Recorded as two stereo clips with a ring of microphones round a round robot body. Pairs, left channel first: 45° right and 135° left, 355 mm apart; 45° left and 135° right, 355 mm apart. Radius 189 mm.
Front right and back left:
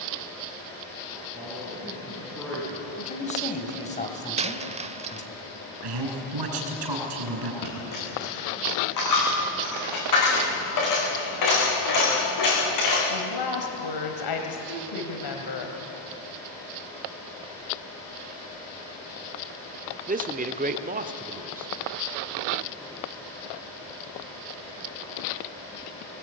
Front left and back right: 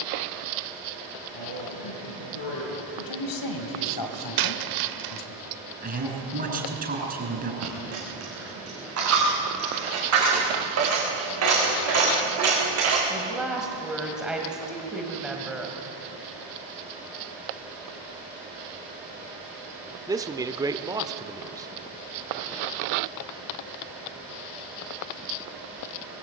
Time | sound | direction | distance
1.3 | a man speaking | 45° left | 5.5 m
3.0 | a man speaking | 25° left | 3 m
4.4 | a dropped coin | 155° right | 0.7 m
5.8 | a man speaking | 160° left | 5 m
7.6 | a dropped coin | 85° right | 8.5 m
13.1 | a woman speaking | 45° right | 2.5 m
20.1 | a man speaking | 160° left | 1.0 m